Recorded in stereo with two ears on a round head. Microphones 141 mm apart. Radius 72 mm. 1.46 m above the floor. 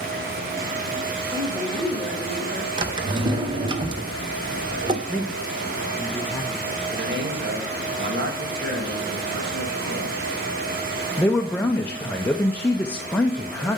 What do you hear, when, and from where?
1.3 s a woman speaking: 35° right (ahead or behind), 2.5 m
2.8 s a drawer: 30° right (ahead or behind), 0.7 m
5.1 s a man speaking: 5° left (ahead or behind), 1.1 m
6.9 s a man speaking: 65° right (ahead or behind), 2 m
11.2 s a man speaking: 10° left (ahead or behind), 0.5 m